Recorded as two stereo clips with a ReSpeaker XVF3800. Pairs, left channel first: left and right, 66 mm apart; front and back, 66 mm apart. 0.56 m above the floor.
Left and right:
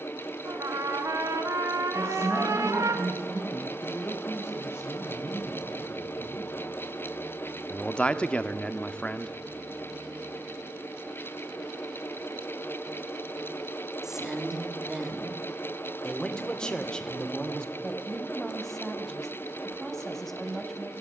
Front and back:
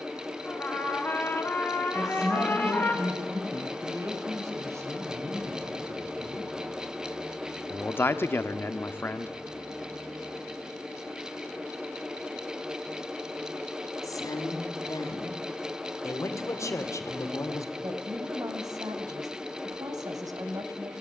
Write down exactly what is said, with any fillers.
We'll die together, Ned, my friend. Send them. They went to a church and the boy was born. Even among savages, the processes are much more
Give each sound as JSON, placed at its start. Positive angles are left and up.
{"t": 0.5, "sound": "a trumpet", "azimuth_deg": -65, "distance_m": 3.5}
{"t": 1.9, "sound": "a man speaking", "azimuth_deg": 170, "distance_m": 5.5}
{"t": 3.8, "sound": "a man speaking", "azimuth_deg": 140, "distance_m": 5.5}
{"t": 7.7, "sound": "a man speaking", "azimuth_deg": 25, "distance_m": 0.8}
{"t": 14.0, "sound": "a woman speaking", "azimuth_deg": -10, "distance_m": 2.5}
{"t": 16.0, "sound": "a man speaking", "azimuth_deg": 15, "distance_m": 2.0}
{"t": 17.8, "sound": "a woman speaking", "azimuth_deg": 175, "distance_m": 3.0}